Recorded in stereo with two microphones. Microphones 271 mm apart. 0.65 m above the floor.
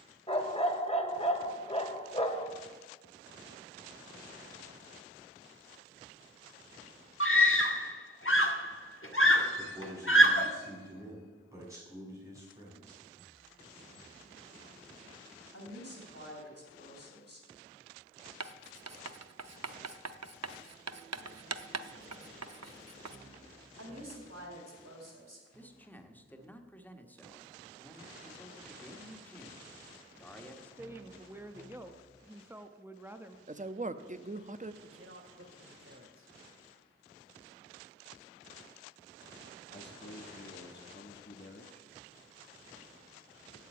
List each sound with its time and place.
0.3 s a dog barking: 25° left (ahead or behind), 1.1 m
7.2 s a scream: 55° left (ahead or behind), 1.6 m
9.6 s a man speaking: 10° right (ahead or behind), 5.5 m
15.5 s a woman speaking: 70° left (ahead or behind), 3.5 m
18.4 s writing: 85° right, 0.6 m
23.8 s a woman speaking: 80° right, 4 m
25.6 s a man speaking: 5° left (ahead or behind), 1.3 m
30.6 s a woman speaking: 10° right (ahead or behind), 0.6 m
33.5 s a man speaking: 30° right (ahead or behind), 0.6 m
34.8 s a woman speaking: 55° right (ahead or behind), 2 m
39.7 s a man speaking: 45° left (ahead or behind), 1.2 m